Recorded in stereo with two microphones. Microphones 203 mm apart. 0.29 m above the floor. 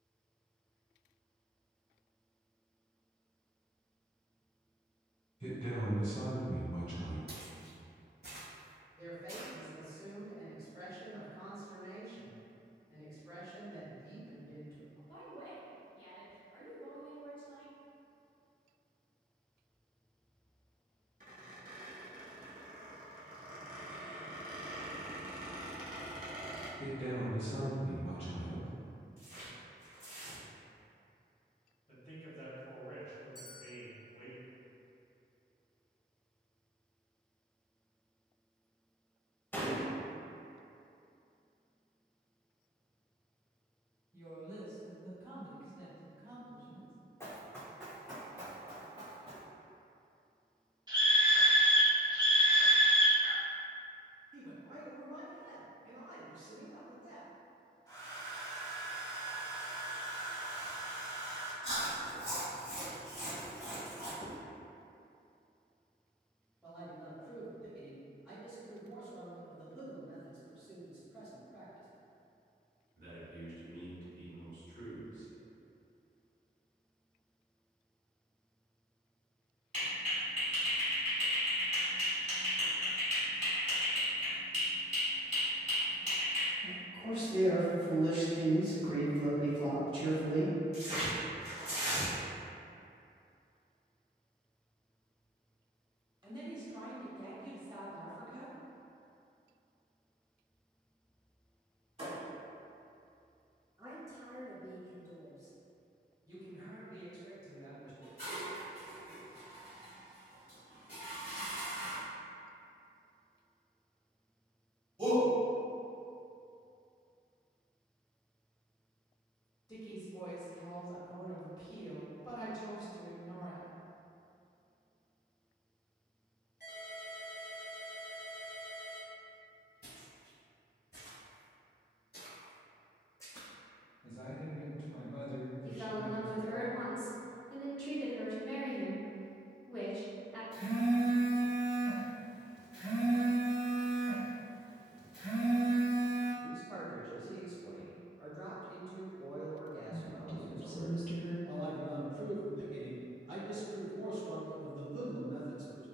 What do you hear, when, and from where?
5.4 s a man speaking: 40° left (ahead or behind), 1.9 m
7.3 s footsteps: 60° right (ahead or behind), 0.6 m; by 9.5 s 45° right (ahead or behind), 1.4 m
8.9 s a woman speaking: 20° right (ahead or behind), 1.3 m
15.1 s a woman speaking: 30° left (ahead or behind), 1.2 m
21.2 s a squeak: 50° right (ahead or behind), 0.7 m
26.8 s a man speaking: 30° left (ahead or behind), 1.2 m
29.2 s tearing paper: 35° left (ahead or behind), 1.4 m
31.9 s a man speaking: 35° left (ahead or behind), 1.1 m
33.4 s a bell: 20° left (ahead or behind), 0.7 m
39.5 s a door slam: 10° left (ahead or behind), 0.6 m
44.1 s a woman speaking: 15° right (ahead or behind), 1.4 m
47.2 s running footsteps: 15° left (ahead or behind), 0.9 m; by 49.4 s 35° right (ahead or behind), 1.6 m
50.9 s a scream: 25° right (ahead or behind), 0.9 m
54.3 s a man speaking: 40° right (ahead or behind), 1.4 m
57.9 s a hair dryer: 20° left (ahead or behind), 0.9 m
61.6 s chewing: 50° left (ahead or behind), 1.7 m
64.2 s writing: 30° right (ahead or behind), 0.5 m
66.6 s a man speaking: 5° right (ahead or behind), 1.2 m
73.0 s a man speaking: 60° right (ahead or behind), 1.6 m
79.7 s a clap: 40° right (ahead or behind), 2.0 m
86.6 s a man speaking: 30° right (ahead or behind), 1.6 m
90.7 s tearing paper: 35° right (ahead or behind), 1.1 m
96.2 s a woman speaking: 25° right (ahead or behind), 1.0 m
102.0 s a thud: 35° right (ahead or behind), 1.0 m
103.8 s a woman speaking: 15° right (ahead or behind), 1.1 m
106.3 s a man speaking: 20° right (ahead or behind), 1.4 m
108.0 s dishes clattering: 45° left (ahead or behind), 1.3 m
115.0 s a shout: 30° right (ahead or behind), 1.1 m
119.7 s a woman speaking: 20° left (ahead or behind), 0.9 m
126.6 s a ringtone: 65° left (ahead or behind), 1.0 m
129.8 s footsteps: 55° left (ahead or behind), 1.5 m; by 133.5 s 10° left (ahead or behind), 0.8 m
134.0 s a man speaking: 25° left (ahead or behind), 0.9 m
135.6 s a woman speaking: 5° left (ahead or behind), 1.3 m
140.5 s a phone buzzing: 5° right (ahead or behind), 1.4 m
146.4 s a man speaking: 10° left (ahead or behind), 1.0 m
149.9 s a woman speaking: 45° left (ahead or behind), 1.7 m
151.5 s a man speaking: 40° right (ahead or behind), 1.2 m